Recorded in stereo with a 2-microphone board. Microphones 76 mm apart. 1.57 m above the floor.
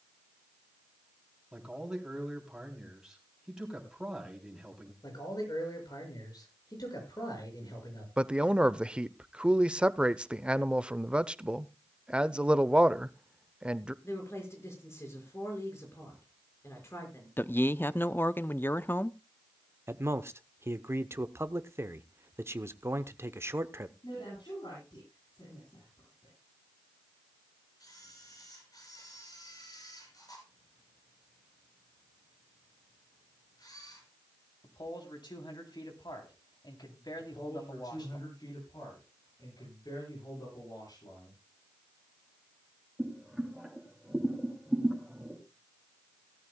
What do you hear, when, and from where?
1.5 s a man speaking: 10° right (ahead or behind), 3 m
5.0 s a man speaking: 60° left (ahead or behind), 6.5 m
8.2 s a man speaking: 15° right (ahead or behind), 0.6 m
14.0 s a woman speaking: 40° left (ahead or behind), 5.5 m
17.4 s a man speaking: 25° left (ahead or behind), 0.5 m
19.9 s a man speaking: 30° right (ahead or behind), 0.7 m
24.0 s a woman speaking: 80° left, 9.5 m
27.8 s a camera shutter: 55° left (ahead or behind), 6.5 m
34.6 s a man speaking: 70° left (ahead or behind), 3.5 m
37.2 s a man speaking: 60° left (ahead or behind), 10 m
43.0 s boiling: 5° right (ahead or behind), 2.5 m